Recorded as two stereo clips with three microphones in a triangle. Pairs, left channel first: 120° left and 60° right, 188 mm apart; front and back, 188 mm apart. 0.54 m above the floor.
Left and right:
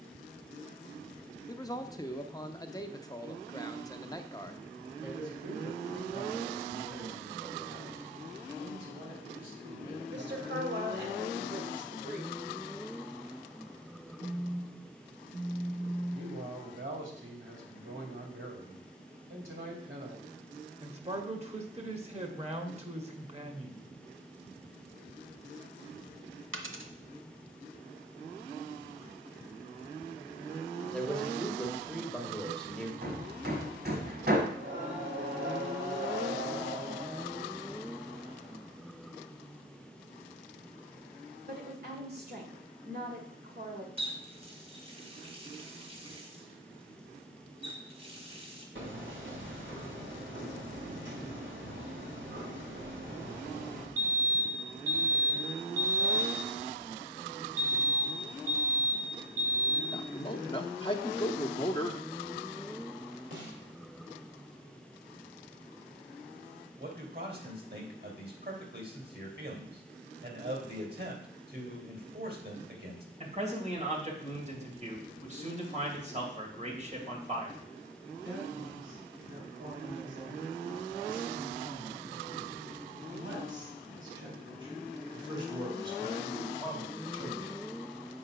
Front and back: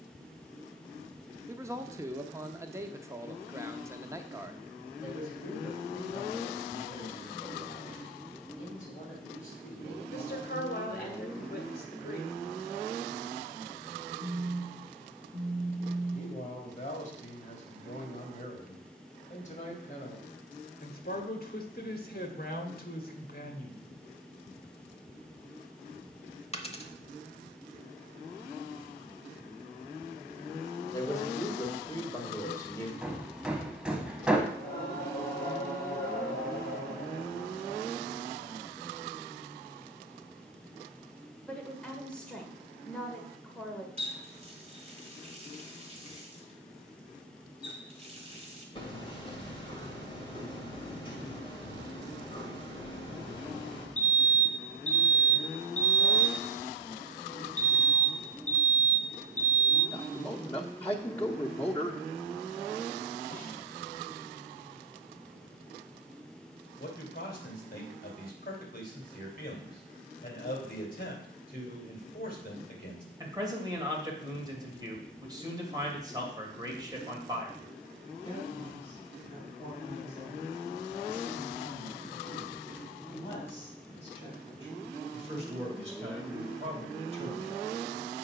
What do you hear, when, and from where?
1.5 s a man speaking: 140° left, 0.6 m
5.0 s a man speaking: 55° right, 5.5 m
10.1 s a woman speaking: 35° right, 2 m
14.2 s a phone buzzing: 120° right, 2 m
16.1 s a man speaking: 50° right, 2.5 m
20.8 s a man speaking: 15° right, 1.5 m
26.5 s a dropped coin: 60° right, 0.9 m
30.9 s a man speaking: 40° left, 1.3 m
33.0 s hammering: 95° right, 1.5 m
34.5 s singing: 40° right, 4.5 m
41.4 s a woman speaking: 85° right, 2 m
44.0 s a running tap: 120° right, 1.7 m
48.8 s hammering: 65° right, 2.5 m
54.0 s a fire alarm: 35° right, 3 m
59.9 s a man speaking: 70° left, 0.7 m
63.3 s a snare drum: 50° right, 2 m
66.8 s a man speaking: 35° right, 3 m
73.2 s a man speaking: 110° right, 2.5 m
78.2 s a woman speaking: 60° right, 3.5 m
85.1 s a man speaking: 125° right, 2.5 m